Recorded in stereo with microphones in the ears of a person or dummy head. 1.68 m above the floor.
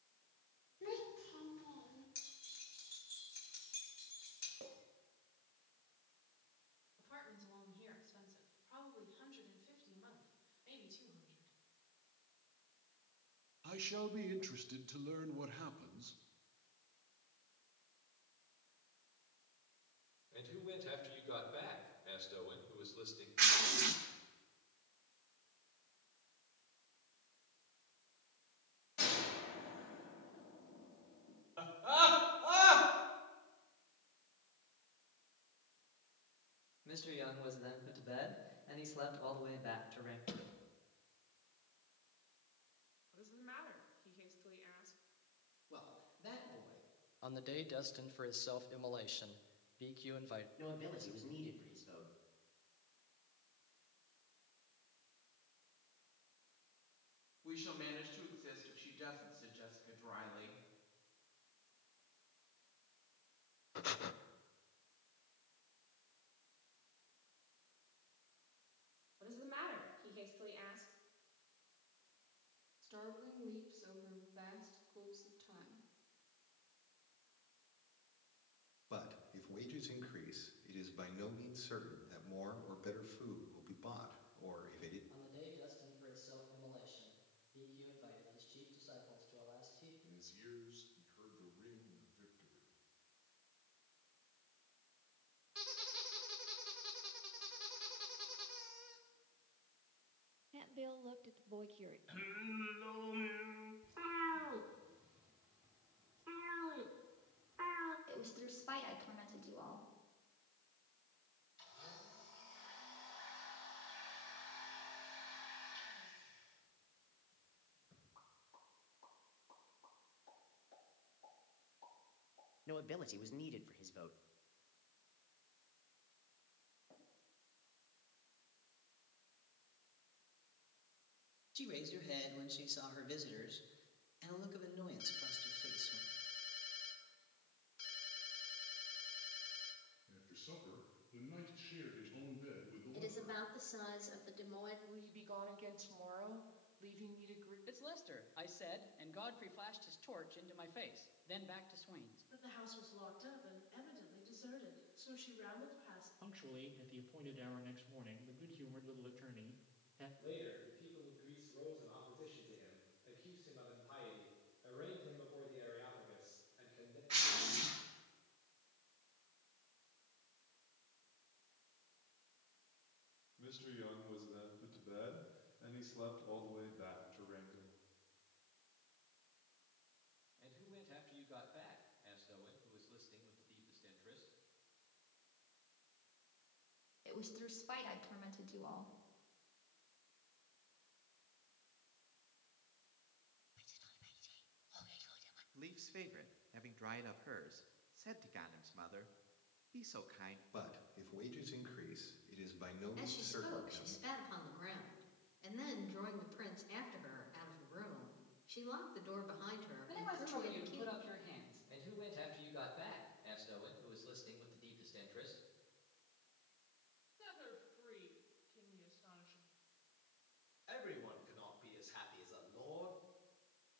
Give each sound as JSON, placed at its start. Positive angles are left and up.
{"t": 0.8, "sound": "a child speaking", "side_deg": 55, "distance_m": 6.5}
{"t": 2.1, "sound": "keys jangling", "side_deg": 55, "distance_m": 5.0}
{"t": 4.6, "sound": "a clink", "side_deg": -40, "distance_m": 2.0}
{"t": 7.0, "sound": "a woman speaking", "side_deg": 55, "distance_m": 7.5}
{"t": 13.6, "sound": "a man speaking", "side_deg": -50, "distance_m": 0.8}
{"t": 20.3, "sound": "a man speaking", "side_deg": 70, "distance_m": 6.5}
{"t": 23.4, "sound": "tearing paper", "side_deg": -40, "distance_m": 1.2}
{"t": 29.0, "sound": "a gunshot", "side_deg": 90, "distance_m": 3.0}
{"t": 31.6, "sound": "a scream", "side_deg": -5, "distance_m": 6.5}
{"t": 36.9, "sound": "a man speaking", "side_deg": 80, "distance_m": 2.5}
{"t": 40.3, "sound": "a thud", "side_deg": 50, "distance_m": 3.5}
{"t": 43.1, "sound": "a woman speaking", "side_deg": 90, "distance_m": 2.0}
{"t": 45.7, "sound": "a man speaking", "side_deg": 85, "distance_m": 3.0}
{"t": 47.2, "sound": "a man speaking", "side_deg": 50, "distance_m": 1.0}
{"t": 50.6, "sound": "a man speaking", "side_deg": 45, "distance_m": 4.0}
{"t": 57.4, "sound": "a woman speaking", "side_deg": 35, "distance_m": 3.0}
{"t": 63.8, "sound": "breathing", "side_deg": 60, "distance_m": 0.7}
{"t": 69.2, "sound": "a woman speaking", "side_deg": -20, "distance_m": 4.0}
{"t": 72.8, "sound": "a woman speaking", "side_deg": -25, "distance_m": 2.5}
{"t": 78.9, "sound": "a man speaking", "side_deg": 85, "distance_m": 1.9}
{"t": 85.1, "sound": "a man speaking", "side_deg": 85, "distance_m": 6.5}
{"t": 90.0, "sound": "a man speaking", "side_deg": 85, "distance_m": 8.0}
{"t": 95.5, "sound": "a squeak", "side_deg": -5, "distance_m": 1.9}
{"t": 100.5, "sound": "a woman speaking", "side_deg": -30, "distance_m": 0.5}
{"t": 102.1, "sound": "singing", "side_deg": 0, "distance_m": 1.8}
{"t": 103.8, "sound": "a cat meowing", "side_deg": -15, "distance_m": 1.3}
{"t": 108.1, "sound": "a woman speaking", "side_deg": 15, "distance_m": 3.5}
{"t": 111.6, "sound": "a blender", "side_deg": 25, "distance_m": 8.0}
{"t": 118.2, "sound": "a pop", "side_deg": 75, "distance_m": 5.5}
{"t": 122.7, "sound": "a man speaking", "side_deg": 60, "distance_m": 0.6}
{"t": 126.9, "sound": "tapping", "side_deg": 20, "distance_m": 4.0}
{"t": 131.6, "sound": "a man speaking", "side_deg": 50, "distance_m": 2.5}
{"t": 135.0, "sound": "a ringtone", "side_deg": 75, "distance_m": 4.0}
{"t": 140.1, "sound": "a man speaking", "side_deg": 80, "distance_m": 6.0}
{"t": 142.9, "sound": "a woman speaking", "side_deg": 70, "distance_m": 6.0}
{"t": 144.8, "sound": "a woman speaking", "side_deg": -35, "distance_m": 1.3}
{"t": 147.7, "sound": "a man speaking", "side_deg": 15, "distance_m": 1.1}
{"t": 152.3, "sound": "a woman speaking", "side_deg": 65, "distance_m": 6.0}
{"t": 156.2, "sound": "a man speaking", "side_deg": -5, "distance_m": 2.5}
{"t": 160.2, "sound": "a man speaking", "side_deg": 30, "distance_m": 6.5}
{"t": 167.1, "sound": "tearing paper", "side_deg": -35, "distance_m": 4.5}
{"t": 173.4, "sound": "a man speaking", "side_deg": 85, "distance_m": 2.5}
{"t": 180.4, "sound": "a man speaking", "side_deg": -5, "distance_m": 3.5}
{"t": 187.1, "sound": "a woman speaking", "side_deg": 60, "distance_m": 2.0}
{"t": 193.6, "sound": "whispering", "side_deg": 55, "distance_m": 0.6}
{"t": 195.5, "sound": "a man speaking", "side_deg": -50, "distance_m": 0.6}
{"t": 200.5, "sound": "a man speaking", "side_deg": 80, "distance_m": 2.5}
{"t": 203.0, "sound": "a woman speaking", "side_deg": 65, "distance_m": 6.0}
{"t": 209.9, "sound": "a man speaking", "side_deg": 25, "distance_m": 4.0}
{"t": 211.7, "sound": "a man speaking", "side_deg": 30, "distance_m": 6.5}
{"t": 217.2, "sound": "a woman speaking", "side_deg": 20, "distance_m": 3.0}
{"t": 220.7, "sound": "a man speaking", "side_deg": 70, "distance_m": 5.5}